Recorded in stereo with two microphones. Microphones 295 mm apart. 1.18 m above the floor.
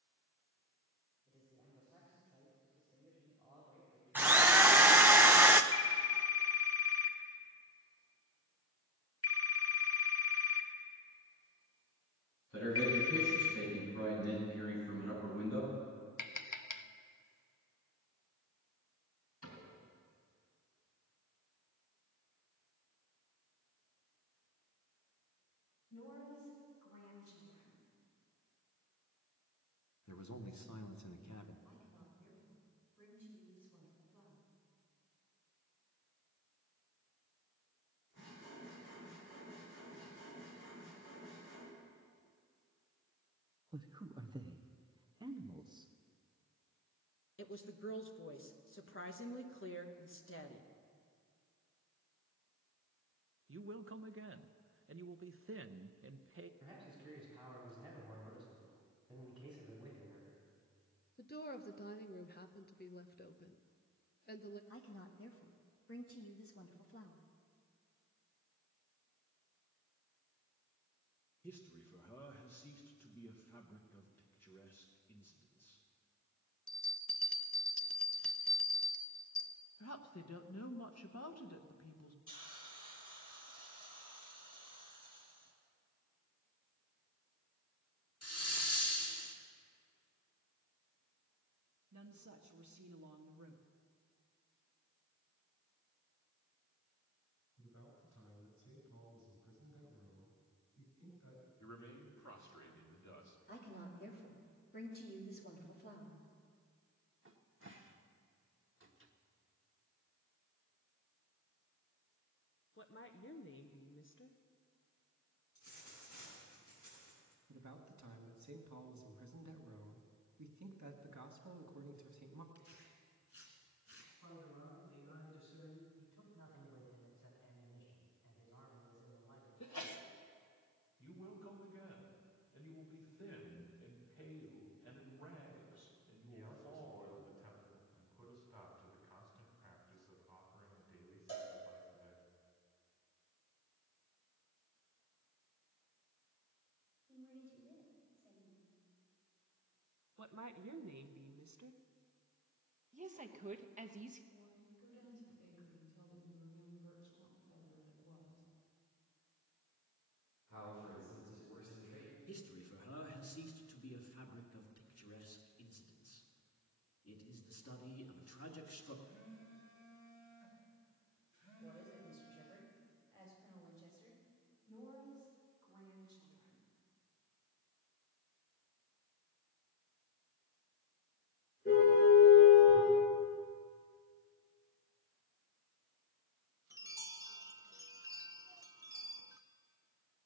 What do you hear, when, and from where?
1.3 s a man speaking: 5° left (ahead or behind), 4 m
4.2 s a drill: 5° right (ahead or behind), 0.5 m
5.7 s a phone ringing: 50° left (ahead or behind), 1.0 m
12.5 s a man speaking: 55° left (ahead or behind), 7.5 m
16.2 s tapping: 85° left, 0.6 m
19.4 s a cupboard door: 60° left (ahead or behind), 3.5 m
25.9 s a woman speaking: 70° left (ahead or behind), 7.5 m
30.1 s a man speaking: 70° left (ahead or behind), 1.1 m
31.6 s a woman speaking: 5° left (ahead or behind), 6.5 m
38.1 s sawing: 40° left (ahead or behind), 5 m
43.7 s a man speaking: 15° right (ahead or behind), 0.6 m
47.4 s a woman speaking: 45° left (ahead or behind), 1.0 m
53.5 s a man speaking: 45° right (ahead or behind), 0.6 m
56.6 s a man speaking: 5° right (ahead or behind), 3.5 m
61.2 s a woman speaking: 35° left (ahead or behind), 0.7 m
64.7 s a woman speaking: 45° left (ahead or behind), 1.2 m
71.4 s a man speaking: 5° left (ahead or behind), 1.1 m
76.7 s a bell: 5° left (ahead or behind), 0.7 m
79.8 s a woman speaking: 60° left (ahead or behind), 0.9 m
82.3 s a hiss: 20° right (ahead or behind), 2.5 m
88.2 s a hiss: 55° left (ahead or behind), 1.2 m
91.9 s a woman speaking: 70° right (ahead or behind), 1.0 m
97.6 s a man speaking: 70° left (ahead or behind), 5.5 m
101.6 s a man speaking: 70° left (ahead or behind), 2 m
103.5 s a woman speaking: 30° left (ahead or behind), 2.5 m
107.2 s a cupboard door: 45° right (ahead or behind), 0.9 m
112.8 s a woman speaking: 45° left (ahead or behind), 0.7 m
115.5 s a dropped coin: 80° left, 6.5 m
117.5 s a man speaking: 70° right (ahead or behind), 1.5 m
122.5 s tearing paper: 50° left (ahead or behind), 3 m
124.2 s a man speaking: 60° left (ahead or behind), 7.5 m
126.0 s a man speaking: 85° left, 6 m
129.6 s a sneeze: 70° left (ahead or behind), 1.6 m
131.0 s a man speaking: 55° left (ahead or behind), 4 m
136.3 s a man speaking: centre (ahead or behind), 4 m
141.3 s a cowbell: 85° left, 3.5 m
147.1 s a woman speaking: 10° left (ahead or behind), 6.5 m
150.2 s a woman speaking: 70° right (ahead or behind), 0.7 m
152.9 s a woman speaking: 25° right (ahead or behind), 0.8 m
154.3 s a woman speaking: 85° left, 4 m
160.5 s a man speaking: 85° left, 4.5 m
162.3 s a man speaking: 50° left (ahead or behind), 1.6 m
169.1 s a phone buzzing: 80° left, 3 m
171.6 s a woman speaking: 10° left (ahead or behind), 4.5 m
174.7 s a woman speaking: 15° left (ahead or behind), 5.5 m
181.7 s a car horn: 35° left (ahead or behind), 6 m
186.7 s a chime: 10° right (ahead or behind), 0.5 m